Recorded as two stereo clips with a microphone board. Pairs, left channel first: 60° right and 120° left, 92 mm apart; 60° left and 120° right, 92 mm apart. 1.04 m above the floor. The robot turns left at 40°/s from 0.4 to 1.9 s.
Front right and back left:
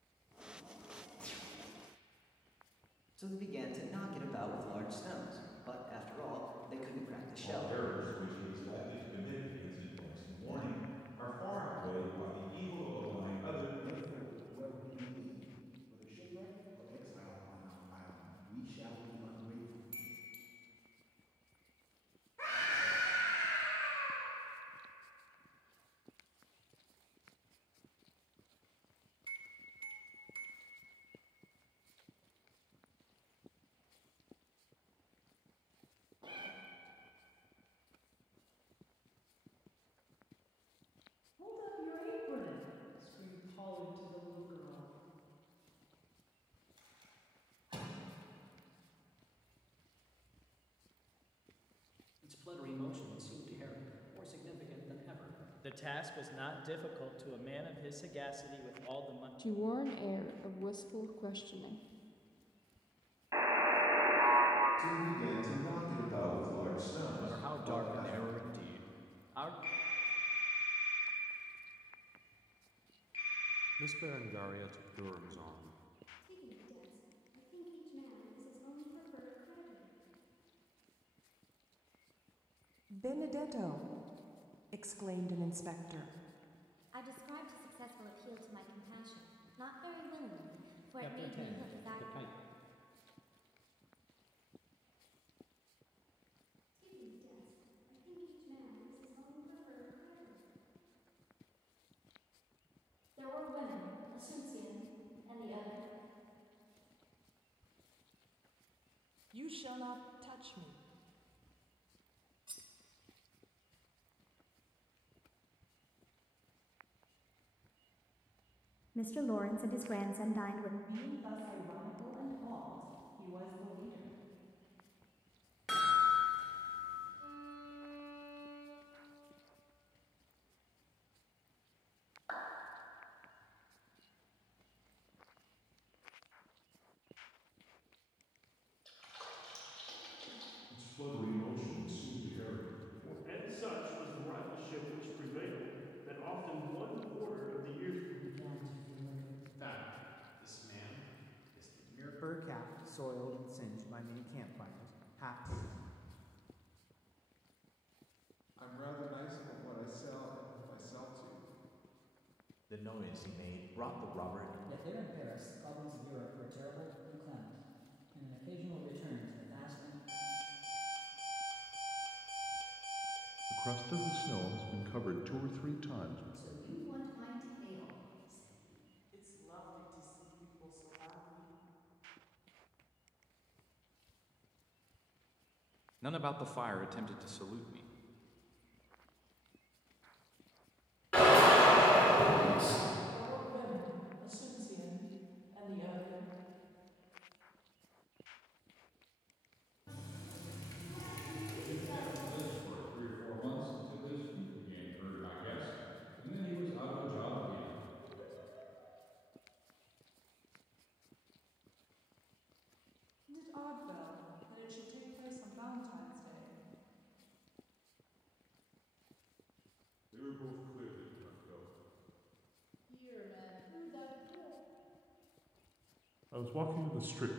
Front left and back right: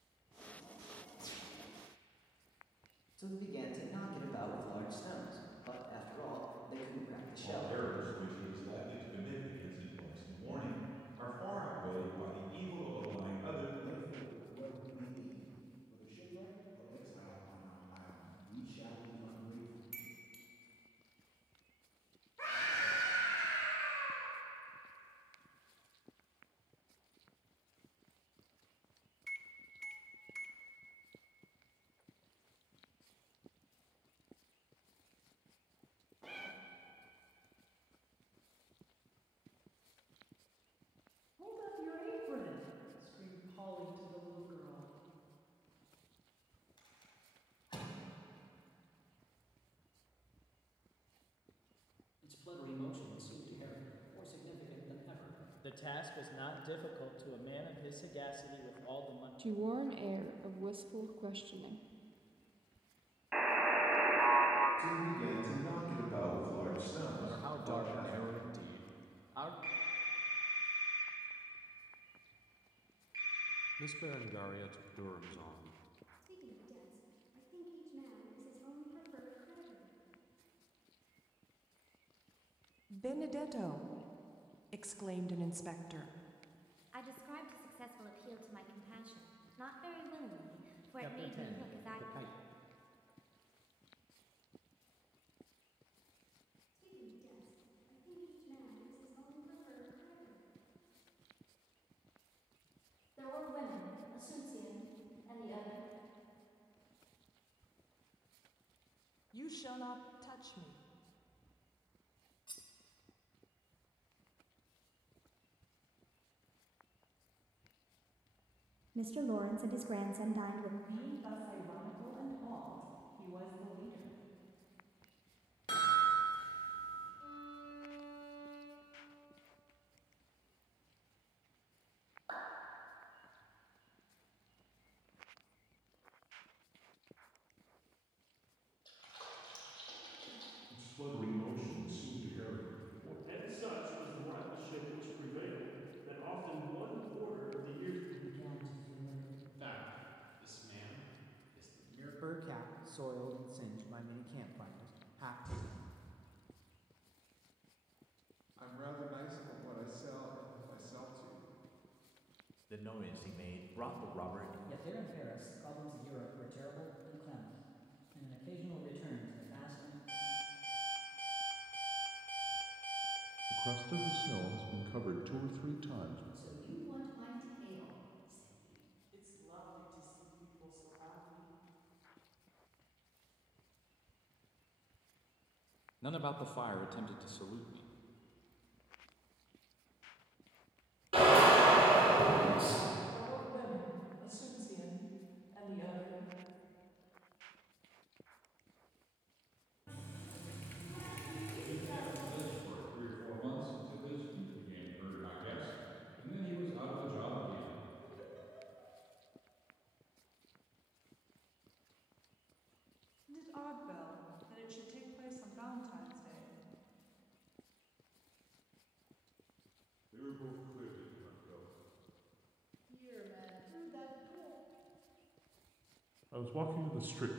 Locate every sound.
1.2 s a gunshot: 20° left, 1.4 m; by 1.5 s 5° left, 1.4 m
3.2 s a man speaking: 25° left, 1.7 m
7.4 s a man speaking: 100° right, 3.5 m
13.8 s a man speaking: 40° left, 2 m
19.9 s a chime: 35° right, 1.4 m
22.4 s a scream: straight ahead, 1.5 m
29.3 s a microwave: 145° left, 0.7 m
36.2 s a cat meowing: 150° left, 0.7 m
41.4 s a woman speaking: 50° right, 1.3 m
46.8 s a rattle: 95° left, 2 m
52.2 s a man speaking: 35° left, 1.8 m
55.6 s a man speaking: 25° left, 0.8 m
59.4 s a woman speaking: 100° right, 0.5 m
63.3 s a buzzer: 160° left, 1.3 m
64.8 s a man speaking: 15° right, 2.5 m
67.1 s a man speaking: 170° right, 0.9 m
69.6 s a phone ringing: 75° right, 3.5 m
73.8 s a man speaking: 85° left, 0.5 m
76.2 s a woman speaking: 60° right, 2 m
82.9 s a woman speaking: 150° left, 0.7 m
86.9 s a woman speaking: 165° left, 1.1 m
91.0 s a man speaking: 70° right, 0.6 m
96.8 s a woman speaking: 120° left, 4 m
103.2 s a woman speaking: 130° left, 3 m
109.3 s a woman speaking: 105° left, 0.6 m
112.5 s cutlery clinking: 95° left, 0.8 m
119.0 s a woman speaking: 130° right, 0.5 m
120.8 s a woman speaking: straight behind, 1.4 m
125.7 s a chime: 35° left, 2.5 m
127.2 s a violin: 75° left, 1.9 m
132.3 s a clap: 145° right, 4 m
138.8 s a splash: 25° left, 2.5 m
140.7 s a man speaking: 55° right, 1.7 m
143.2 s a man speaking: 135° right, 3 m
148.1 s a woman speaking: 70° left, 2 m
149.4 s a man speaking: 115° right, 2 m
152.2 s a man speaking: 105° right, 0.8 m
155.4 s an explosion: 20° right, 0.8 m
158.6 s a woman speaking: 85° right, 1.6 m
162.7 s a man speaking: 10° right, 1.1 m
164.7 s a man speaking: 130° left, 1.1 m
170.1 s an alarm clock: 135° left, 1.3 m
173.5 s a man speaking: 135° right, 0.7 m
176.3 s a woman speaking: 115° right, 4 m
179.1 s a woman speaking: 120° right, 3 m
186.0 s a man speaking: 35° left, 0.6 m
191.1 s a drill: 135° right, 4.5 m
193.1 s a woman speaking: 125° left, 3 m
199.9 s a running tap: 10° right, 1.2 m
201.6 s a man speaking: 100° right, 4 m
208.0 s a giggle: 35° right, 3.5 m
213.3 s a woman speaking: 160° left, 1.7 m
220.1 s a man speaking: 175° right, 1.5 m
222.9 s a woman speaking: 60° right, 1.4 m
226.3 s a man speaking: straight behind, 0.8 m